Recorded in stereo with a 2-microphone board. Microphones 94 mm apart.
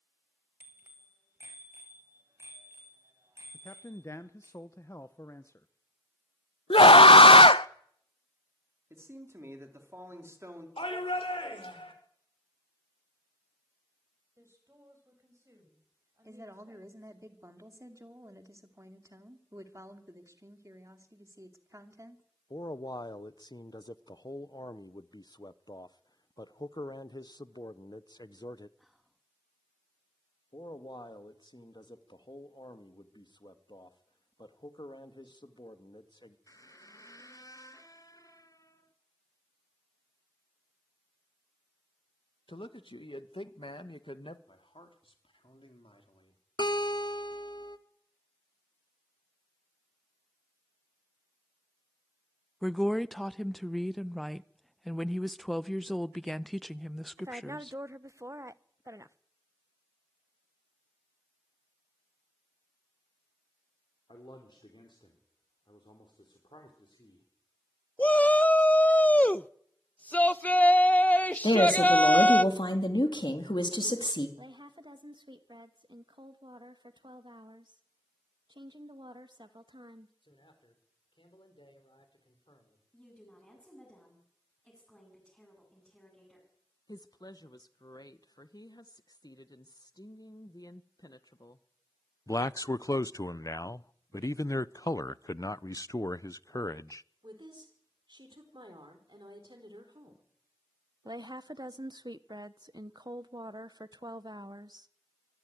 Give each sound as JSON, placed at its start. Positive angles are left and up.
{"t": 0.6, "sound": "a bicycle bell", "side_deg": -25, "distance_m": 4.5}
{"t": 3.5, "sound": "a man speaking", "side_deg": 30, "distance_m": 0.9}
{"t": 6.7, "sound": "a scream", "side_deg": 80, "distance_m": 0.7}
{"t": 8.9, "sound": "a man speaking", "side_deg": -30, "distance_m": 3.5}
{"t": 10.8, "sound": "a shout", "side_deg": 75, "distance_m": 4.0}
{"t": 14.4, "sound": "a woman speaking", "side_deg": -30, "distance_m": 7.0}
{"t": 16.2, "sound": "a woman speaking", "side_deg": -35, "distance_m": 2.5}
{"t": 22.5, "sound": "a man speaking", "side_deg": 50, "distance_m": 0.9}
{"t": 28.8, "sound": "whispering", "side_deg": -5, "distance_m": 1.5}
{"t": 30.5, "sound": "a man speaking", "side_deg": 55, "distance_m": 2.0}
{"t": 36.5, "sound": "a squeak", "side_deg": 40, "distance_m": 1.5}
{"t": 42.5, "sound": "a man speaking", "side_deg": 70, "distance_m": 1.4}
{"t": 44.5, "sound": "a man speaking", "side_deg": 75, "distance_m": 3.5}
{"t": 46.6, "sound": "a guitar", "side_deg": 55, "distance_m": 1.3}
{"t": 52.6, "sound": "a woman speaking", "side_deg": 5, "distance_m": 0.6}
{"t": 57.2, "sound": "a woman speaking", "side_deg": -35, "distance_m": 0.7}
{"t": 64.1, "sound": "a man speaking", "side_deg": 60, "distance_m": 3.0}
{"t": 68.0, "sound": "a shout", "side_deg": 15, "distance_m": 0.6}
{"t": 71.4, "sound": "a woman speaking", "side_deg": 55, "distance_m": 2.5}
{"t": 74.4, "sound": "a woman speaking", "side_deg": -60, "distance_m": 2.0}
{"t": 80.2, "sound": "a man speaking", "side_deg": 65, "distance_m": 4.5}
{"t": 82.9, "sound": "a woman speaking", "side_deg": 10, "distance_m": 9.5}
{"t": 86.9, "sound": "a woman speaking", "side_deg": 50, "distance_m": 1.0}
{"t": 92.3, "sound": "a man speaking", "side_deg": 40, "distance_m": 0.5}
{"t": 97.2, "sound": "a woman speaking", "side_deg": -55, "distance_m": 5.0}
{"t": 101.0, "sound": "a woman speaking", "side_deg": -50, "distance_m": 0.9}